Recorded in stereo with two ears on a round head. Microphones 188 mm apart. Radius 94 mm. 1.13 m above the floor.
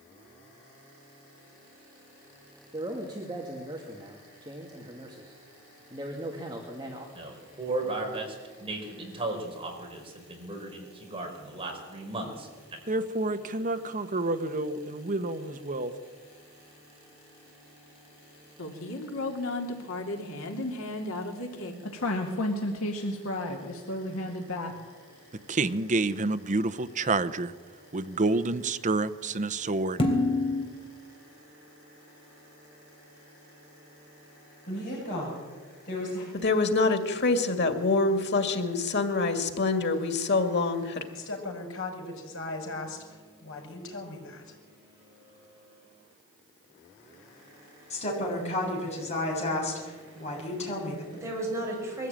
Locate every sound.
2.7 s a man speaking: 20° right (ahead or behind), 2 m
7.2 s a man speaking: 25° right (ahead or behind), 5 m
12.9 s a man speaking: 40° right (ahead or behind), 1.4 m
18.6 s a woman speaking: 70° left (ahead or behind), 3.5 m
21.8 s a woman speaking: 70° left (ahead or behind), 2.0 m
25.3 s a man speaking: 35° right (ahead or behind), 0.8 m
30.0 s dishes clattering: 25° left (ahead or behind), 3 m
34.7 s a woman speaking: 40° left (ahead or behind), 7.5 m
36.3 s a woman speaking: 55° left (ahead or behind), 2 m
41.1 s a woman speaking: 65° left (ahead or behind), 5.5 m
47.9 s a woman speaking: 30° left (ahead or behind), 7 m
51.1 s a woman speaking: 15° right (ahead or behind), 6.5 m